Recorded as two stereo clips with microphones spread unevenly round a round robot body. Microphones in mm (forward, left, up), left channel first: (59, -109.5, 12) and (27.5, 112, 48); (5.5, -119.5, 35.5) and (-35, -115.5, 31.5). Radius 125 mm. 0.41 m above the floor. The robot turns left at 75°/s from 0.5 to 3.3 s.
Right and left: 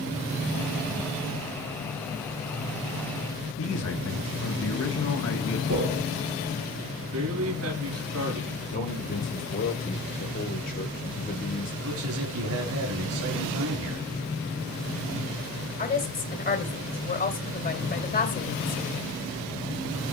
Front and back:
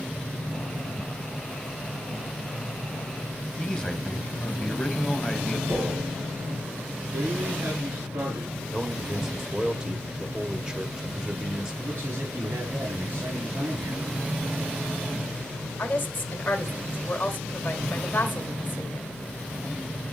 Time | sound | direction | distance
3.6 | a man speaking | 80° right | 2.5 m
5.7 | tapping | 150° left | 5 m
7.1 | a man speaking | 135° left | 4.5 m
8.7 | a man speaking | 115° right | 2.0 m
11.8 | a man speaking | 130° left | 4 m
15.8 | a woman speaking | 40° right | 2 m